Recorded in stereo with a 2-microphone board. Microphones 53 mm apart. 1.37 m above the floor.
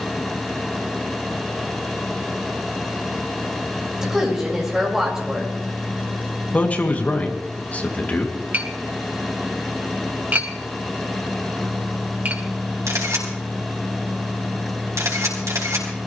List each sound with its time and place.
4.0 s a woman speaking: 10° right (ahead or behind), 5.5 m
6.5 s a man speaking: 30° left (ahead or behind), 2.5 m
8.5 s tapping: 35° right (ahead or behind), 2 m
12.9 s a camera shutter: 70° right (ahead or behind), 4.5 m